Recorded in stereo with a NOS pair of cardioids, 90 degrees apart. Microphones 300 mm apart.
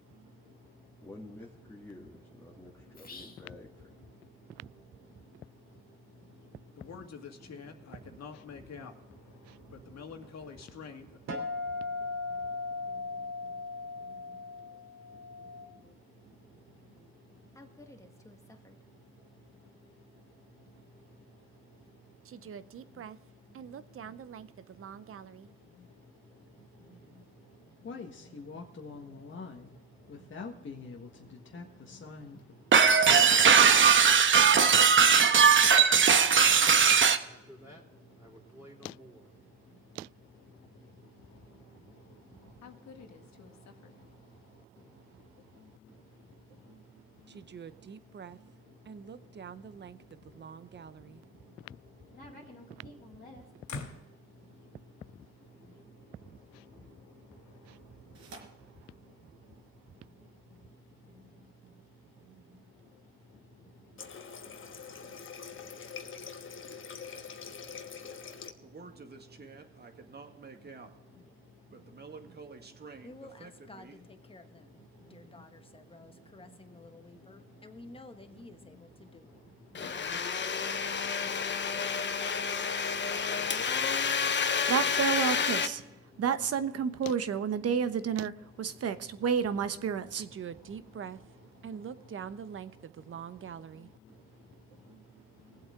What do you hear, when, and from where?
1.0 s a man speaking: 10° left, 2.0 m
2.9 s whispering: 30° left, 2 m
6.8 s a man speaking: 60° left, 2 m
11.3 s a guitar: 60° right, 3 m
17.6 s a woman speaking: 10° left, 1.9 m
22.2 s a woman speaking: 45° right, 0.8 m
27.8 s a woman speaking: 40° left, 1.5 m
32.7 s breaking glass: 40° right, 1.0 m
37.3 s a man speaking: 10° right, 4 m
42.6 s a woman speaking: 60° left, 1.7 m
47.3 s a woman speaking: 35° right, 0.8 m
52.1 s a woman speaking: 30° left, 2.5 m
53.7 s a door slam: 70° left, 2.5 m
58.1 s tearing paper: 65° right, 3.5 m
64.0 s a running tap: 45° left, 1.2 m
68.6 s a man speaking: 35° right, 2.0 m
73.0 s a woman speaking: 20° left, 1.4 m
79.8 s a blender: 40° left, 1.0 m
84.7 s a woman speaking: 55° right, 1.0 m
90.1 s a woman speaking: 45° right, 0.8 m